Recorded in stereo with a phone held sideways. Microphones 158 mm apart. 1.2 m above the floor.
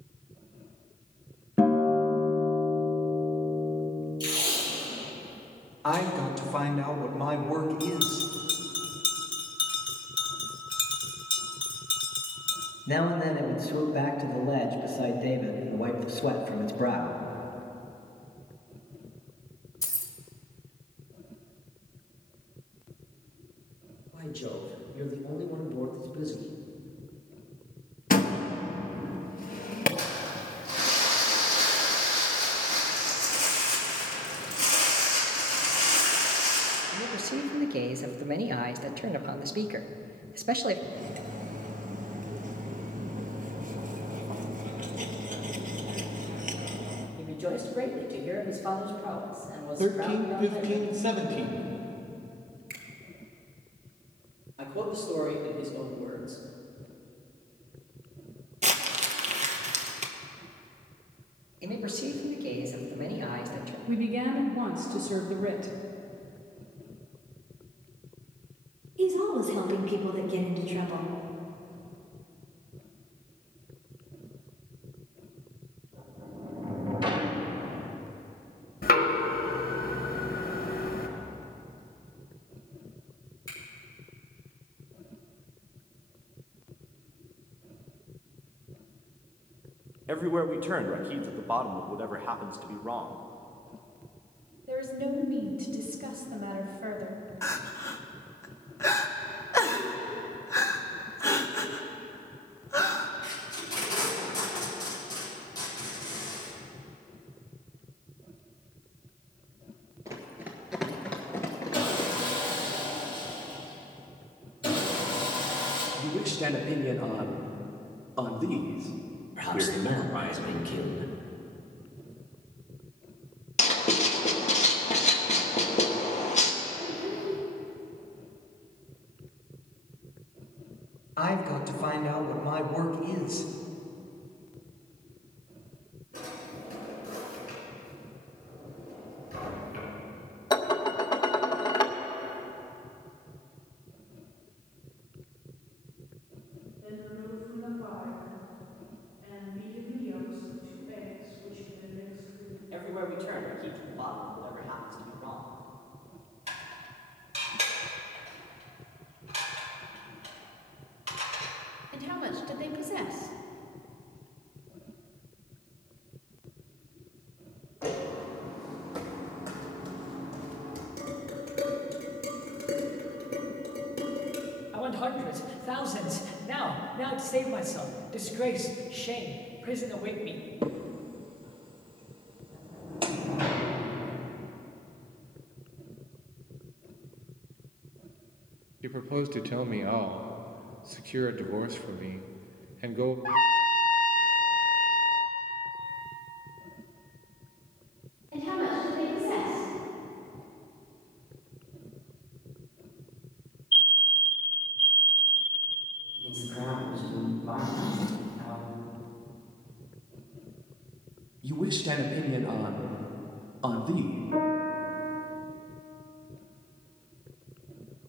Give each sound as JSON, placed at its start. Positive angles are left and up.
{"t": 1.6, "sound": "a guitar", "side_deg": -15, "distance_m": 3.0}
{"t": 4.2, "sound": "tape being pulled", "side_deg": -30, "distance_m": 4.5}
{"t": 5.8, "sound": "a man speaking", "side_deg": 0, "distance_m": 1.7}
{"t": 7.8, "sound": "a bell", "side_deg": 35, "distance_m": 1.0}
{"t": 12.9, "sound": "a man speaking", "side_deg": 80, "distance_m": 1.3}
{"t": 19.8, "sound": "keys jangling", "side_deg": 25, "distance_m": 0.9}
{"t": 24.1, "sound": "a man speaking", "side_deg": 60, "distance_m": 1.8}
{"t": 28.1, "sound": "a door slam", "side_deg": 60, "distance_m": 0.8}
{"t": 30.0, "sound": "crumpling", "side_deg": -45, "distance_m": 2.5}
{"t": 36.9, "sound": "a man speaking", "side_deg": -70, "distance_m": 0.6}
{"t": 40.9, "sound": "cutlery clinking", "side_deg": -60, "distance_m": 0.7}
{"t": 47.2, "sound": "a man speaking", "side_deg": -10, "distance_m": 2.5}
{"t": 49.8, "sound": "a man speaking", "side_deg": -50, "distance_m": 1.4}
{"t": 52.7, "sound": "a finger snap", "side_deg": -75, "distance_m": 1.4}
{"t": 54.6, "sound": "a man speaking", "side_deg": -55, "distance_m": 3.0}
{"t": 58.6, "sound": "crumpling", "side_deg": -45, "distance_m": 0.9}
{"t": 61.6, "sound": "a man speaking", "side_deg": -65, "distance_m": 1.8}
{"t": 63.9, "sound": "a woman speaking", "side_deg": -55, "distance_m": 0.8}
{"t": 69.0, "sound": "a woman speaking", "side_deg": -50, "distance_m": 1.4}
{"t": 75.9, "sound": "a sliding door", "side_deg": -30, "distance_m": 1.1}
{"t": 78.8, "sound": "knocking", "side_deg": 75, "distance_m": 1.1}
{"t": 83.5, "sound": "a finger snap", "side_deg": 25, "distance_m": 4.0}
{"t": 90.1, "sound": "a man speaking", "side_deg": -10, "distance_m": 0.6}
{"t": 94.7, "sound": "a woman speaking", "side_deg": -70, "distance_m": 1.6}
{"t": 97.4, "sound": "crying", "side_deg": 15, "distance_m": 0.6}
{"t": 103.2, "sound": "tape being pulled", "side_deg": 25, "distance_m": 3.5}
{"t": 110.0, "sound": "running footsteps", "side_deg": -20, "distance_m": 1.5}
{"t": 111.7, "sound": "sawing", "side_deg": 30, "distance_m": 4.5}
{"t": 116.0, "sound": "a man speaking", "side_deg": 0, "distance_m": 0.9}
{"t": 119.4, "sound": "a man speaking", "side_deg": 55, "distance_m": 1.5}
{"t": 123.6, "sound": "writing", "side_deg": 45, "distance_m": 0.9}
{"t": 126.8, "sound": "a child speaking", "side_deg": -55, "distance_m": 1.7}
{"t": 131.2, "sound": "a man speaking", "side_deg": 70, "distance_m": 1.4}
{"t": 136.1, "sound": "a drawer", "side_deg": -60, "distance_m": 4.5}
{"t": 140.5, "sound": "dishes clattering", "side_deg": 25, "distance_m": 0.6}
{"t": 146.8, "sound": "a woman speaking", "side_deg": -35, "distance_m": 4.5}
{"t": 152.7, "sound": "a man speaking", "side_deg": -40, "distance_m": 3.0}
{"t": 156.5, "sound": "dishes clattering", "side_deg": -45, "distance_m": 1.5}
{"t": 161.9, "sound": "a woman speaking", "side_deg": -70, "distance_m": 1.2}
{"t": 167.8, "sound": "footsteps", "side_deg": 15, "distance_m": 3.5}
{"t": 171.0, "sound": "dishes clattering", "side_deg": -75, "distance_m": 2.0}
{"t": 174.7, "sound": "a man speaking", "side_deg": 0, "distance_m": 1.7}
{"t": 180.6, "sound": "a crack", "side_deg": -35, "distance_m": 0.6}
{"t": 182.5, "sound": "a sliding door", "side_deg": -20, "distance_m": 4.0}
{"t": 188.8, "sound": "a man speaking", "side_deg": -65, "distance_m": 0.5}
{"t": 193.2, "sound": "a trumpet", "side_deg": 60, "distance_m": 0.6}
{"t": 198.3, "sound": "a woman speaking", "side_deg": -65, "distance_m": 4.5}
{"t": 203.7, "sound": "a fire alarm", "side_deg": 25, "distance_m": 4.5}
{"t": 206.2, "sound": "a man speaking", "side_deg": 5, "distance_m": 5.0}
{"t": 207.6, "sound": "a drawer", "side_deg": 25, "distance_m": 0.5}
{"t": 211.4, "sound": "a man speaking", "side_deg": -30, "distance_m": 1.1}
{"t": 214.3, "sound": "a piano", "side_deg": -70, "distance_m": 4.0}